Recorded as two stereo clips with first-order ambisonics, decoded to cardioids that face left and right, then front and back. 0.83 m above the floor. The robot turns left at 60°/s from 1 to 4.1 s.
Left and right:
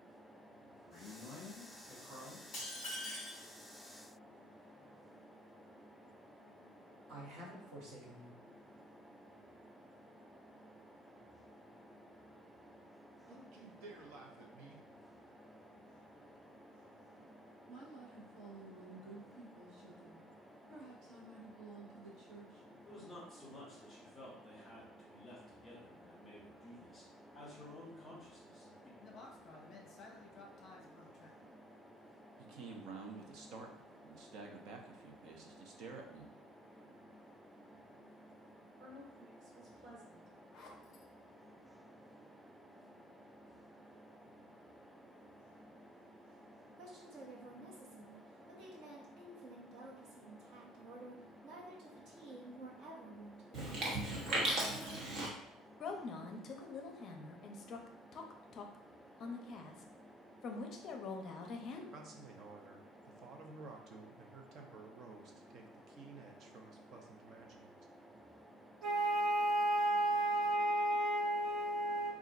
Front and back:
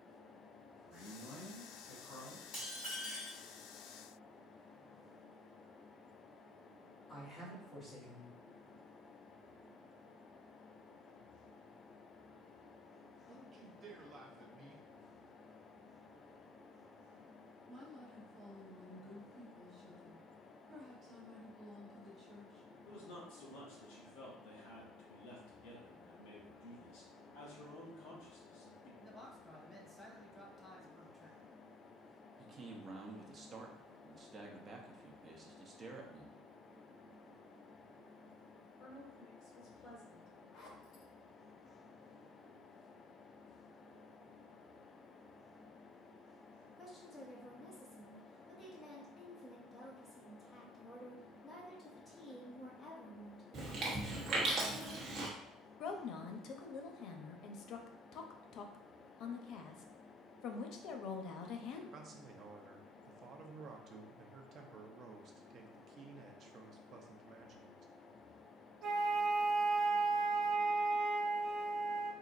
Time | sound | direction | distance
0.8 | a man speaking | 60° left | 1.1 m
2.5 | dishes clattering | 45° left | 2 m
7.1 | a man speaking | 70° right | 1.7 m
13.3 | a man speaking | 110° right | 0.9 m
17.7 | a woman speaking | 110° right | 1.1 m
22.9 | a man speaking | 5° left | 1.9 m
29.0 | a man speaking | 70° left | 0.8 m
32.4 | a man speaking | 115° right | 0.7 m
38.8 | a woman speaking | 35° right | 2.5 m
40.5 | a zipper | 40° left | 0.7 m
46.8 | a woman speaking | 70° right | 1.3 m
53.5 | chewing | 130° right | 1.0 m
55.8 | a woman speaking | 40° left | 0.6 m
61.9 | a man speaking | 135° right | 0.6 m
68.8 | a flute | 145° right | 0.8 m